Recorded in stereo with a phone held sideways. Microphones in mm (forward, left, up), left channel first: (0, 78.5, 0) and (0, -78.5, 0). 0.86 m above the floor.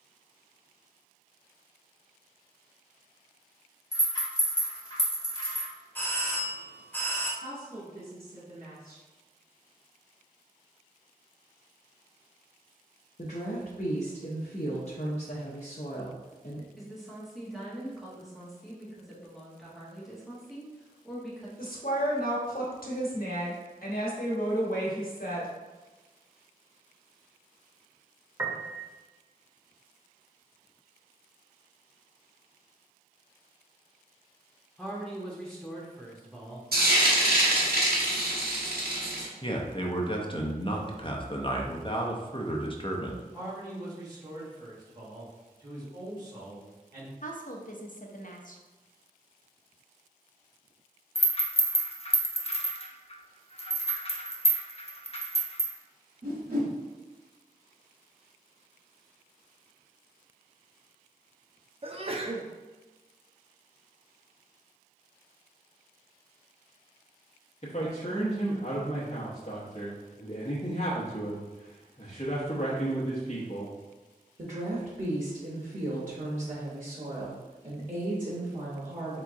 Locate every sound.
3.9 s a rattle: 25° left (ahead or behind), 1.3 m
6.0 s a doorbell: 15° left (ahead or behind), 0.8 m
7.4 s a woman speaking: 65° right (ahead or behind), 1.7 m
13.2 s a woman speaking: 45° left (ahead or behind), 0.7 m
16.8 s a woman speaking: centre (ahead or behind), 1.3 m
21.6 s a woman speaking: 70° left (ahead or behind), 1.1 m
28.4 s a piano: 15° right (ahead or behind), 0.5 m
34.8 s a man speaking: centre (ahead or behind), 0.7 m
36.7 s frying: 80° right, 1.1 m
39.4 s a man speaking: 35° left (ahead or behind), 0.6 m
43.3 s a man speaking: 35° right (ahead or behind), 2.0 m
47.2 s a woman speaking: 60° left (ahead or behind), 0.6 m
51.1 s a rattle: 40° left (ahead or behind), 0.5 m
56.2 s a whoosh: 60° right (ahead or behind), 1.2 m
61.8 s a sneeze: 40° right (ahead or behind), 0.5 m
67.6 s a man speaking: 45° left (ahead or behind), 0.8 m
74.4 s a woman speaking: 55° right (ahead or behind), 1.0 m